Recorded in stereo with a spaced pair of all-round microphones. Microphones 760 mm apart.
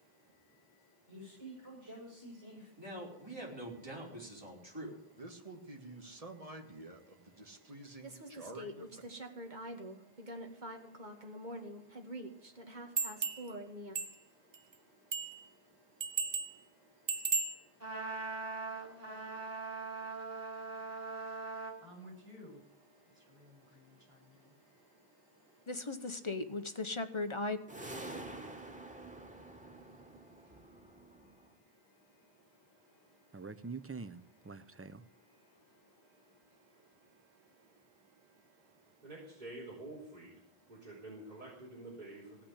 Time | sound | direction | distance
1.1 | a man speaking | 35° right (ahead or behind) | 7.5 m
2.8 | a man speaking | 35° right (ahead or behind) | 5.5 m
5.2 | a man speaking | 50° right (ahead or behind) | 2 m
8.0 | a woman speaking | 80° right | 2.5 m
13.0 | a bell | 65° right (ahead or behind) | 1.2 m
17.8 | a trumpet | 20° right (ahead or behind) | 4.5 m
21.8 | a woman speaking | 40° right (ahead or behind) | 9.5 m
25.7 | a woman speaking | 40° left (ahead or behind) | 1.0 m
27.7 | a whoosh | 10° right (ahead or behind) | 1.3 m
33.3 | a man speaking | 20° right (ahead or behind) | 0.5 m
39.0 | a man speaking | 70° right (ahead or behind) | 5 m